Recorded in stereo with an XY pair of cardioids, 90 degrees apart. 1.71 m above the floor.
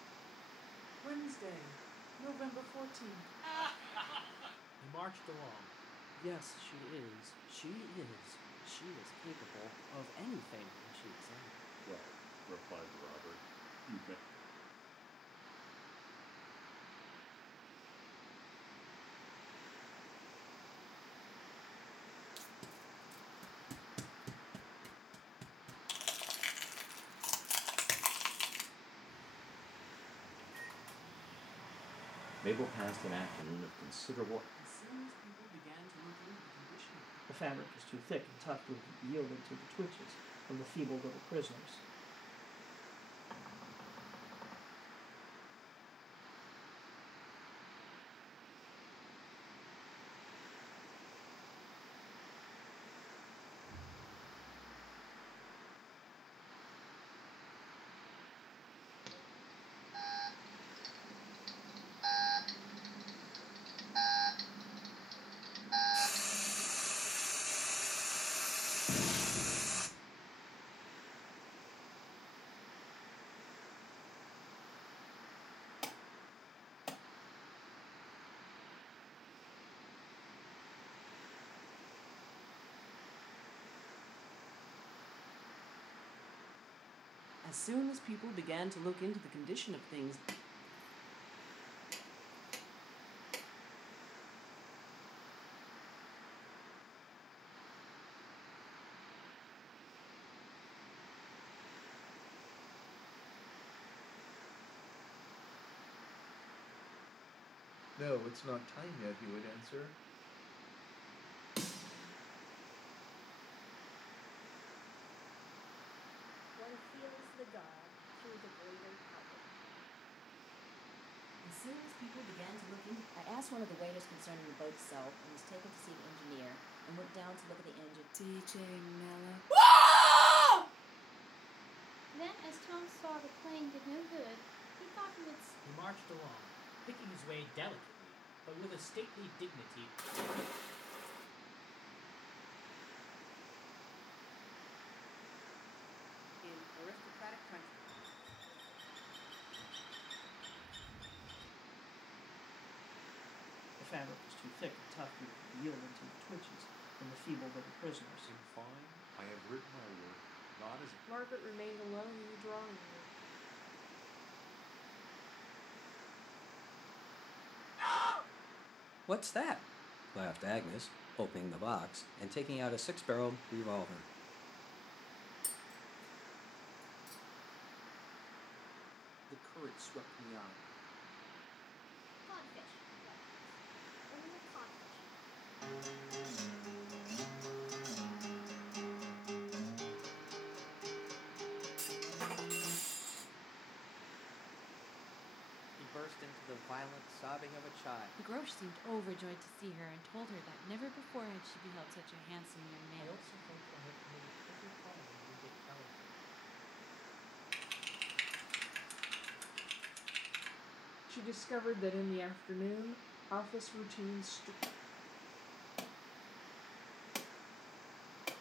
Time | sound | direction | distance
1.0 | a woman speaking | 55° right | 1.1 m
3.4 | laughter | 55° right | 1.3 m
4.8 | a man speaking | 50° left | 0.7 m
6.2 | a woman speaking | 45° left | 0.5 m
11.9 | a man speaking | 25° right | 0.8 m
22.4 | tape being pulled | 50° right | 0.7 m
25.9 | crushing | 60° left | 0.5 m
29.1 | a microwave | 50° right | 1.4 m
32.4 | a man speaking | 25° right | 0.6 m
34.6 | a woman speaking | 60° right | 1.2 m
37.3 | a man speaking | 30° right | 0.6 m
43.3 | knocking | 30° right | 1.1 m
53.6 | an explosion | 45° right | 1.1 m
59.1 | an alarm | 60° right | 0.9 m
65.9 | frying | 15° left | 0.6 m
68.9 | an explosion | 55° left | 0.5 m
75.8 | an alarm | 20° left | 1.1 m
87.4 | a woman speaking | 50° right | 0.6 m
90.3 | chopping | 60° right | 0.9 m
108.0 | a man speaking | 40° left | 0.8 m
111.6 | a snare drum | 30° right | 1.1 m
116.6 | a woman speaking | 60° left | 0.8 m
121.4 | a woman speaking | 55° right | 1.4 m
123.2 | a woman speaking | 35° right | 0.7 m
128.1 | a woman speaking | 70° left | 0.5 m
129.5 | a scream | 50° right | 1.1 m
132.1 | a woman speaking | 30° right | 0.9 m
135.7 | a man speaking | 65° left | 0.7 m
140.0 | a splash | 25° left | 0.9 m
146.4 | a man speaking | 45° left | 0.7 m
147.9 | a bird | 10° right | 1.2 m
153.8 | a man speaking | 30° left | 1.0 m
158.3 | a man speaking | 50° right | 0.7 m
161.1 | a woman speaking | 25° left | 0.8 m
167.8 | a scream | 30° left | 0.9 m
169.1 | a man speaking | 25° left | 0.6 m
175.4 | tapping | straight ahead | 1.0 m
179.3 | a man speaking | 5° right | 0.7 m
182.3 | a woman speaking | 60° left | 0.6 m
185.6 | a guitar | 50° right | 1.3 m
191.8 | a clunk | 40° right | 1.0 m
195.8 | a man speaking | 25° left | 0.7 m
198.2 | a woman speaking | 5° left | 0.5 m
203.0 | a man speaking | 40° right | 1.3 m
207.5 | typing on a keyboard | 45° right | 0.9 m
211.1 | a woman speaking | 40° left | 0.6 m
214.6 | an alarm | 5° left | 0.9 m